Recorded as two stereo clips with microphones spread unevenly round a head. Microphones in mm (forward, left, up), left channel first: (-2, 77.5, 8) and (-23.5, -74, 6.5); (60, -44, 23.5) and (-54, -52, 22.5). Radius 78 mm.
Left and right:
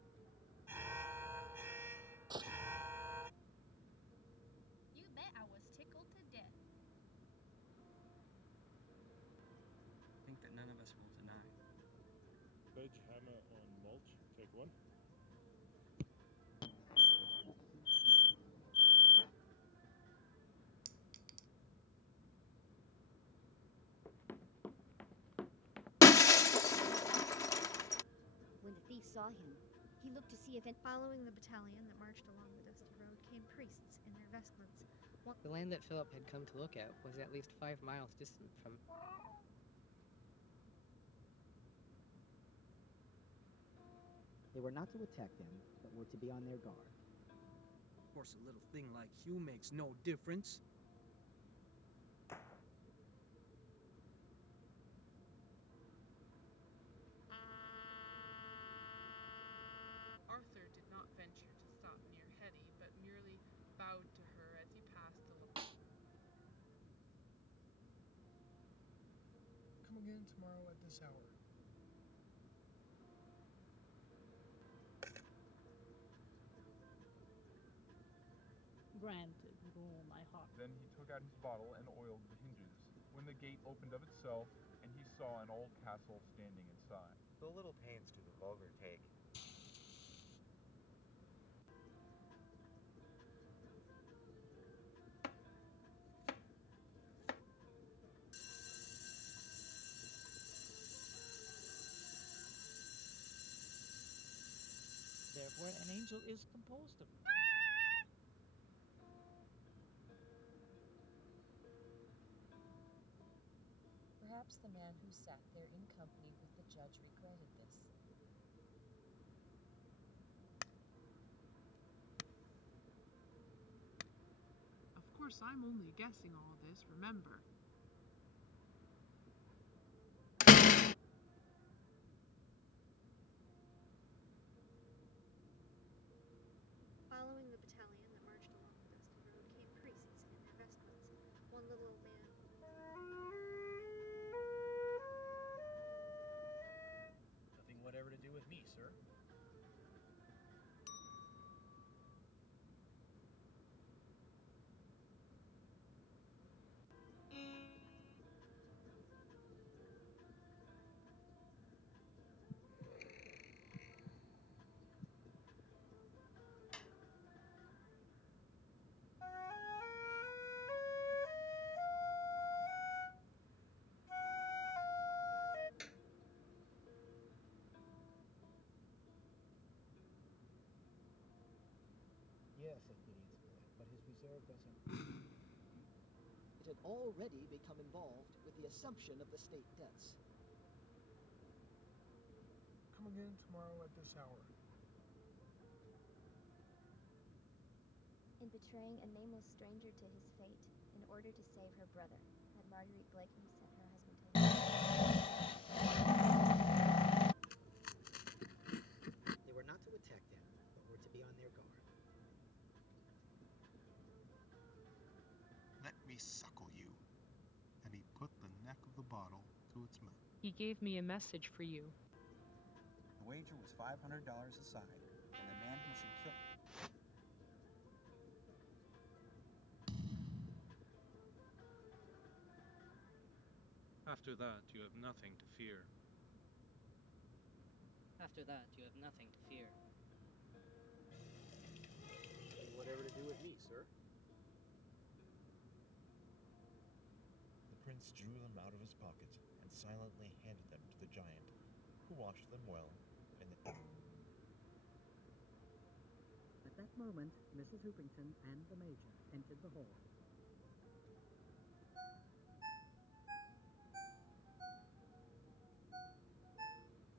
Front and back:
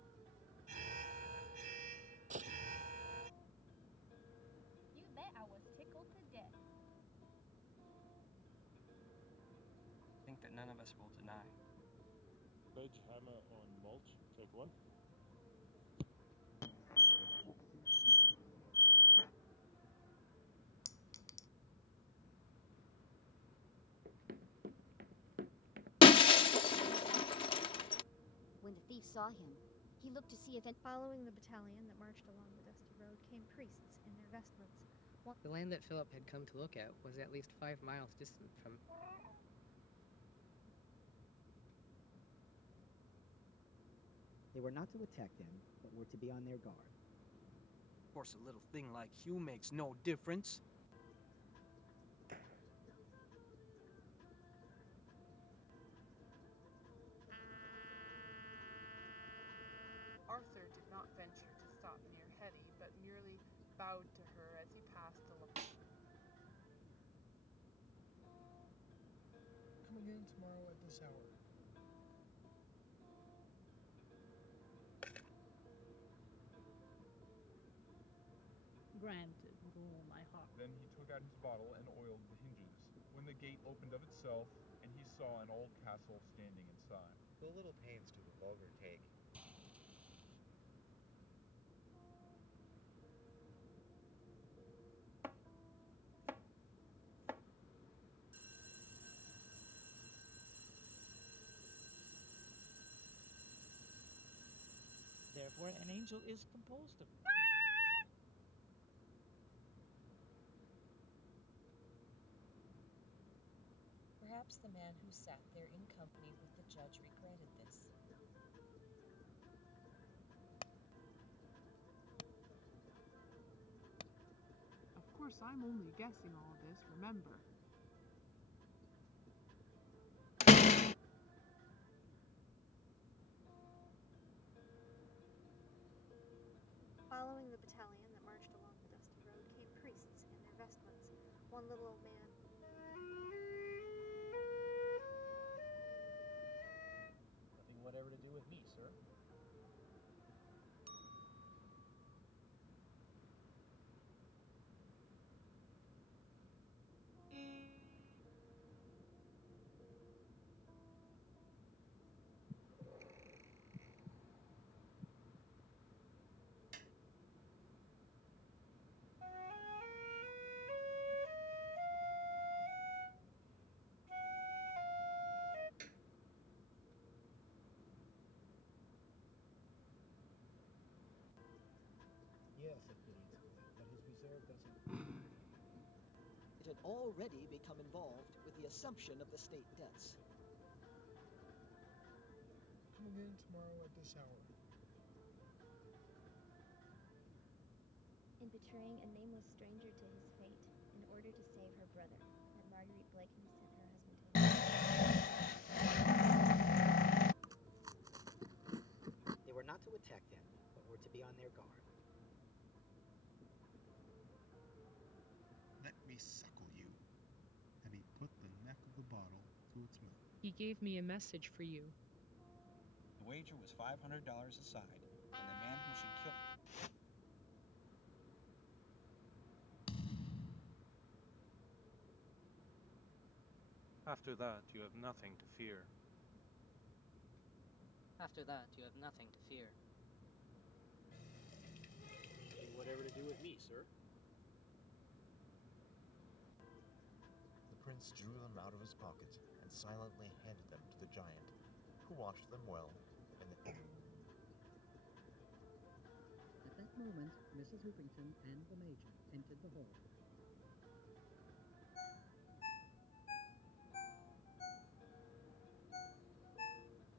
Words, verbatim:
You bet I was tickled to death. I think that none of us will deny. Ledge hammer on mulch, take one. When the thief saw him, he looked to see if it... Following the battalion that marched along the dusty road came priests in their vestments. The land that Philip had come to look at was at least five miles distant from... They were not to attack them, but were to be on their guard. Of course, a little thing like Hugh makes no difference. Arthur did not venture to stop near Hetty, but merely bowed to her as he passed along. Come again tomorrow at this hour. Granted, with all my heart. Then he took out his bottle and oiled the hinges, when the gate opened of itself, and he saw an old castle standing inside. So little pains do the vulgar take. Therefore, an angel is composed of... Perhaps the man who sat there in company with the judge regretted this. Of course, I'm only guessing all this, remember. Following the battalion that marched along the dusty road came priests in their vestments. One little old man... Nothing whatever to do with me, sir. Yes, said Gideon's boy, but his reserve doesn't... It had already become involved with the assumption of the state debts. Come again tomorrow at this hour. In betraying a nameless stranger to his fate, in order to save her brother, had Marguerite Blakeney sent her husband to... They were not to attack them, but were to be on their guard. Let me suckle you. And he put the neck of the bottle to its mouth. He gave me a message for you. The wager was five hundred dollars a side, and the man who should kill... After that, you have nothing to fear. After that, you have nothing to fear. Whatever to do with me, sir. The prince drew them out of his pocket and silently handed them to the giant, who washed them well, and then... At that moment, Missus Hoopington and the Major entered the hall.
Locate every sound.
0.7 s an alarm: 175° right
2.3 s a gunshot: 165° right
4.9 s a woman speaking: 100° left
10.3 s a man speaking: 80° right
12.8 s hammering: 135° right
16.6 s a fire alarm: 50° left
20.9 s a clink: 60° right
24.1 s running footsteps: 160° left; by 25.9 s 170° left
26.0 s breaking glass: 20° left
28.6 s a woman speaking: 50° right
30.8 s a woman speaking: 90° left
35.4 s a man speaking: 30° left
38.9 s a cat meowing: 140° left
44.5 s a man speaking: 20° left
48.1 s a man speaking: 80° right
52.3 s a gunshot: 155° left
57.3 s a trumpet: 140° left
60.3 s a woman speaking: 115° right
65.6 s a snare drum: 155° right
69.8 s a man speaking: 40° left
75.0 s a dropped coin: 55° right
78.9 s a woman speaking: 25° left
80.6 s a man speaking: straight ahead
87.4 s a man speaking: 160° left
89.3 s frying: 100° left
95.2 s chopping: 105° left
98.3 s a bell: 105° left
105.3 s a man speaking: 150° right
107.2 s singing: 105° right
114.2 s a woman speaking: 30° right
120.6 s hammering: 60° left
125.0 s a woman speaking: 80° left
130.4 s a door slam: 45° left
137.1 s a woman speaking: 65° right
142.6 s a flute: 5° left
147.6 s a man speaking: 120° left
150.9 s a clink: 125° left
157.3 s a violin: 135° left
162.5 s breathing: 110° left
166.7 s a clap: 165° left
169.2 s a flute: 150° left
175.8 s a clap: 175° left
182.6 s a man speaking: 5° right
184.9 s an explosion: 100° left
186.6 s a man speaking: 35° right
192.9 s a man speaking: 175° right
198.4 s a woman speaking: 150° left
204.3 s snoring: 20° left
207.4 s chewing: 110° left
209.5 s a man speaking: 75° right
215.8 s a man speaking: 170° left
220.4 s a woman speaking: 165° left
223.2 s a man speaking: 25° right
225.3 s a trumpet: 45° right
226.7 s a whoosh: 15° right
229.9 s a thud: 35° right
234.1 s a man speaking: 110° right
238.2 s a man speaking: 50° right
241.1 s a running tap: 35° left
242.5 s a man speaking: 30° right
247.7 s a man speaking: 50° right
253.7 s a clunk: 155° left
256.6 s a man speaking: 175° right
261.9 s a ringtone: 30° right